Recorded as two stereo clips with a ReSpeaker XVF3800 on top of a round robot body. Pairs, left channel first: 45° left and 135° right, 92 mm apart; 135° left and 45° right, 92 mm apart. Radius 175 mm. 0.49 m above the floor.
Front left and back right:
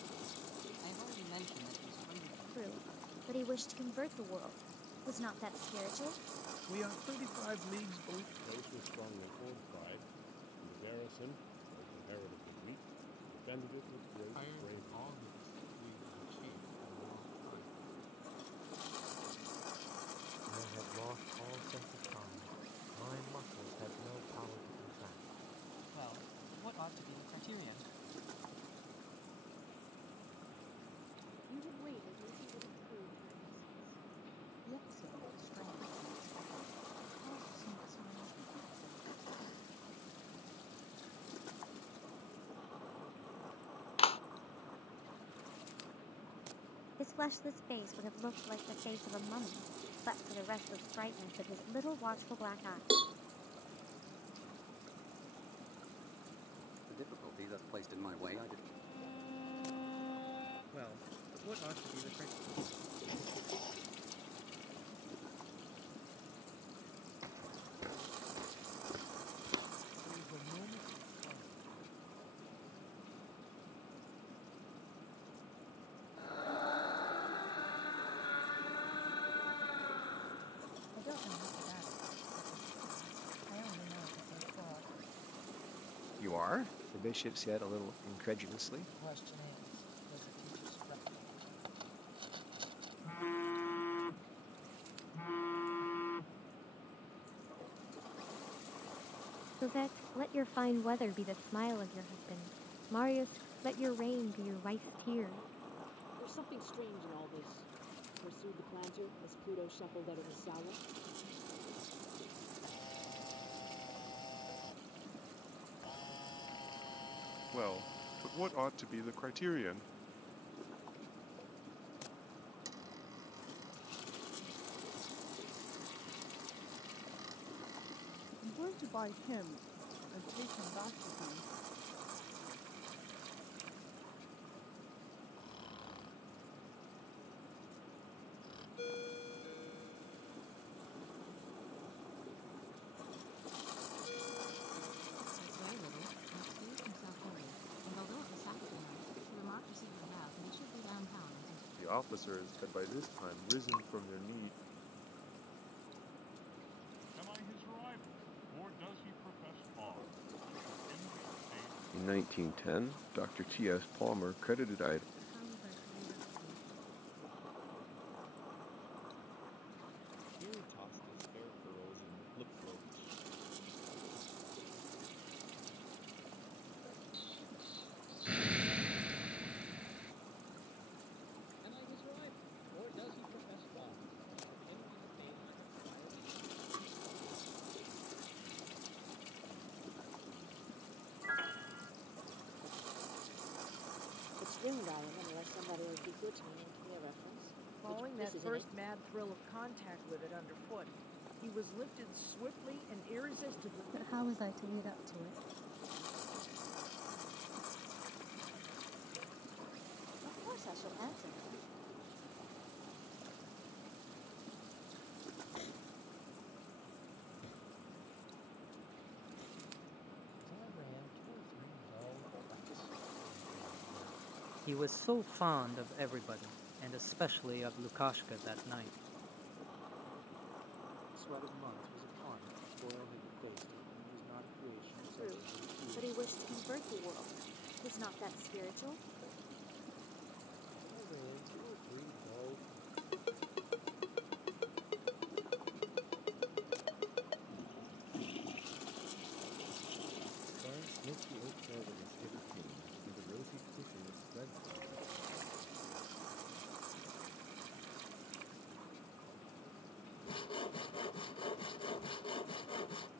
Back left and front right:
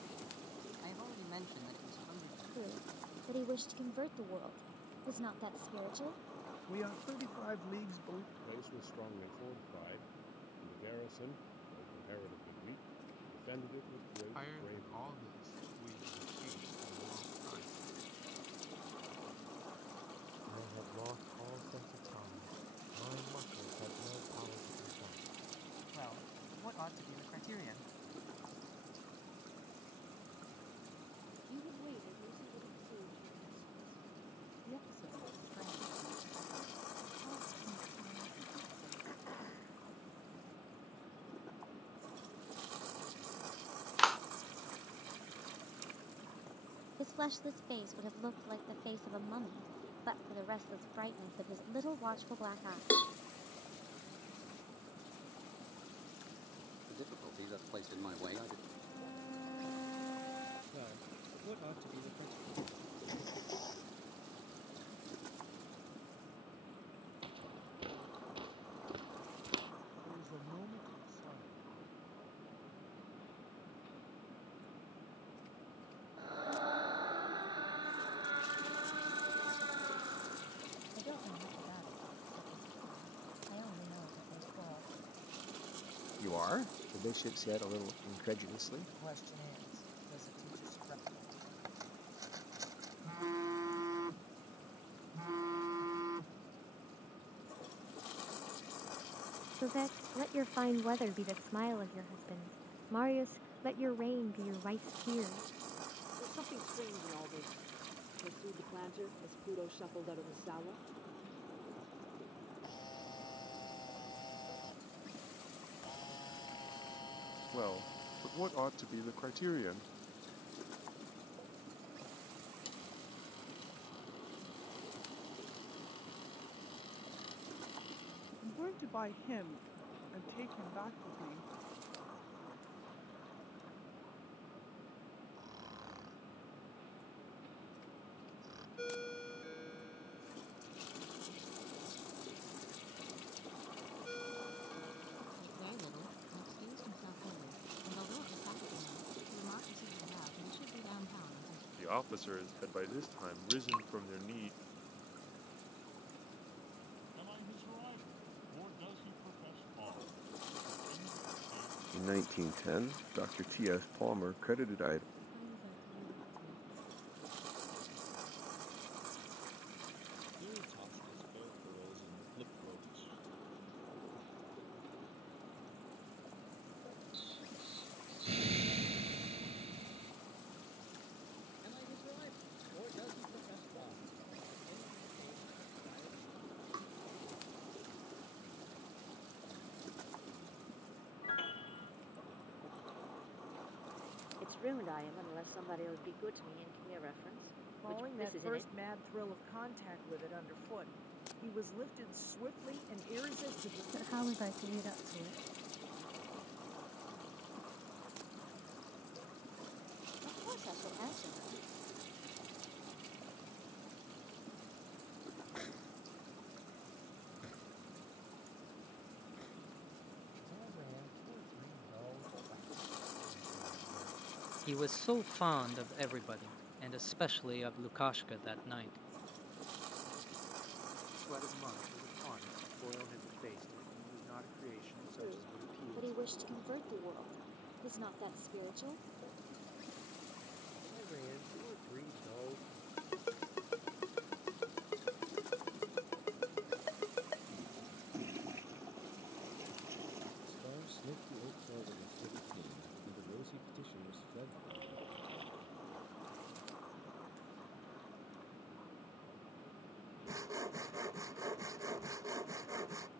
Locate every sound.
0.8 s a man speaking: 10° left; by 2.5 s straight ahead
2.5 s a woman speaking: 45° right
6.7 s a man speaking: 145° left
8.3 s a man speaking: 85° left
14.3 s a man speaking: 40° left
20.5 s a man speaking: 70° right
25.9 s a man speaking: 75° left
31.4 s a woman speaking: 65° right
34.7 s a woman speaking: 80° left
39.0 s throat clearing: 75° left
44.0 s a clap: 45° left
47.0 s a woman speaking: 10° right
52.9 s a cowbell: 150° right
56.9 s a man speaking: 80° right
58.7 s a violin: 80° left
60.7 s a man speaking: 55° right
62.5 s crushing: 85° left
67.2 s footsteps: 75° right; by 69.7 s 85° right
70.0 s a man speaking: 5° left
76.2 s a scream: straight ahead
81.0 s a woman speaking: 100° left
86.2 s a man speaking: 135° left
88.8 s a woman speaking: 80° left
91.1 s cutlery clinking: 100° right
93.0 s a phone buzzing: 15° right
99.6 s a woman speaking: 5° right
106.2 s a woman speaking: 35° left
112.6 s a camera shutter: 90° left
117.5 s a man speaking: 135° left
122.7 s a dropped coin: 170° left
128.4 s a woman speaking: 75° left
135.3 s snoring: 10° left
138.8 s a ringtone: 55° left
145.4 s a woman speaking: 95° left
151.8 s a man speaking: 35° left
153.5 s dripping: 25° left
157.2 s a man speaking: 60° right
161.9 s a man speaking: 10° right
165.1 s a woman speaking: 50° right
170.4 s a man speaking: 25° right
177.1 s an explosion: 55° right
181.6 s a man speaking: 85° left
186.7 s tapping: 85° right
191.2 s a piano: 155° left
194.4 s a woman speaking: 115° right
197.8 s a woman speaking: 80° right
203.9 s a woman speaking: 95° right
210.2 s a woman speaking: 90° right
215.5 s cutlery clinking: 55° left
220.4 s a man speaking: 5° left
224.7 s a man speaking: 155° right
231.2 s a man speaking: 140° right
235.2 s a woman speaking: 20° right
240.8 s a man speaking: 70° left
243.0 s a ringtone: 70° left
247.5 s a toilet flushing: 20° left
250.4 s a man speaking: 70° right
254.7 s a splash: 70° right
260.3 s sawing: 10° left